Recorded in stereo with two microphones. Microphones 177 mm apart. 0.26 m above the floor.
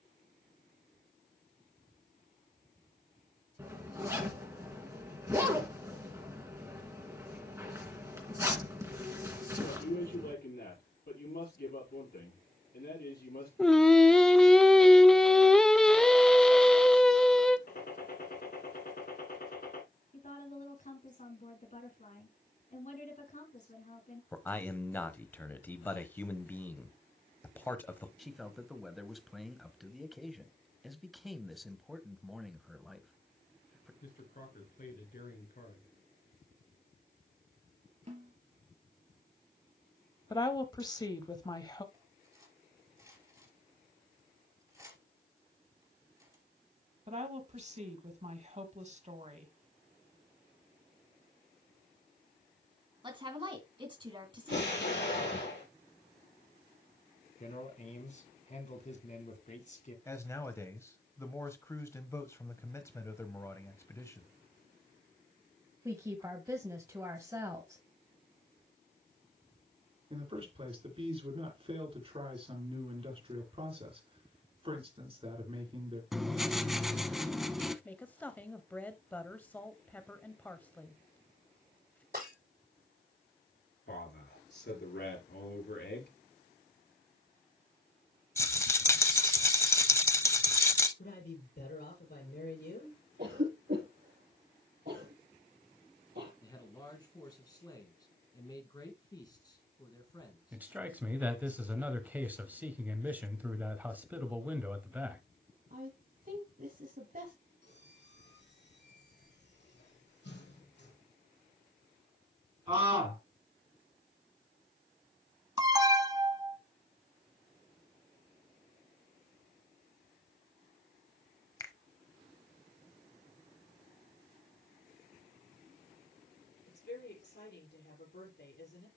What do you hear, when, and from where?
3.6 s a zipper: 15° right (ahead or behind), 3 m
9.5 s a man speaking: 65° left (ahead or behind), 6 m
13.6 s singing: 5° left (ahead or behind), 0.5 m
17.7 s a gunshot: 55° left (ahead or behind), 2 m
20.1 s a woman speaking: 45° left (ahead or behind), 3 m
24.3 s a man speaking: 10° left (ahead or behind), 1.0 m
28.2 s a man speaking: centre (ahead or behind), 1.1 m
34.0 s a man speaking: 55° left (ahead or behind), 3.5 m
38.1 s a snare drum: 40° right (ahead or behind), 3.5 m
40.3 s a woman speaking: 20° left (ahead or behind), 1.0 m
41.9 s cutlery clinking: 20° right (ahead or behind), 3 m
47.1 s a woman speaking: 40° right (ahead or behind), 1.7 m
53.0 s a woman speaking: 25° right (ahead or behind), 2.5 m
54.5 s an explosion: 80° left, 4 m
57.4 s a man speaking: 40° left (ahead or behind), 2.5 m
60.0 s a man speaking: 15° left (ahead or behind), 1.2 m
65.8 s a woman speaking: 15° right (ahead or behind), 1.3 m
70.1 s a man speaking: 30° right (ahead or behind), 4 m
76.1 s writing: centre (ahead or behind), 0.9 m
77.8 s a woman speaking: 10° left (ahead or behind), 1.0 m
82.1 s breaking glass: 55° right (ahead or behind), 2.5 m
83.9 s a man speaking: 75° left (ahead or behind), 4.5 m
88.4 s a rattle: 15° left (ahead or behind), 0.6 m
91.0 s a man speaking: 70° left (ahead or behind), 7 m
93.2 s a cough: 65° right (ahead or behind), 3 m
96.4 s a man speaking: 20° left (ahead or behind), 3 m
100.5 s a man speaking: 10° right (ahead or behind), 1.1 m
105.7 s a woman speaking: 50° right (ahead or behind), 1.8 m
107.6 s a squeak: 75° left (ahead or behind), 5 m
112.7 s a scream: 30° right (ahead or behind), 2.5 m
115.6 s an alarm: 20° right (ahead or behind), 1.7 m
121.6 s a finger snap: 20° left (ahead or behind), 0.8 m
126.7 s a woman speaking: 80° left, 5.5 m